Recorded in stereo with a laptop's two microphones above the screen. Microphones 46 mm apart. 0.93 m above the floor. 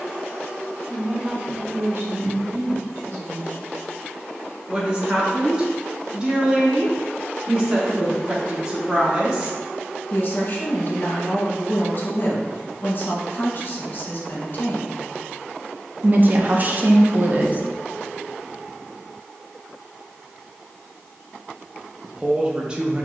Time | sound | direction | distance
0.9 | a woman speaking | 5° left (ahead or behind) | 0.8 m
4.7 | a woman speaking | 15° right (ahead or behind) | 2.0 m
10.1 | a woman speaking | 45° left (ahead or behind) | 0.9 m
16.0 | a woman speaking | 40° right (ahead or behind) | 0.7 m
22.0 | a man speaking | 20° right (ahead or behind) | 0.6 m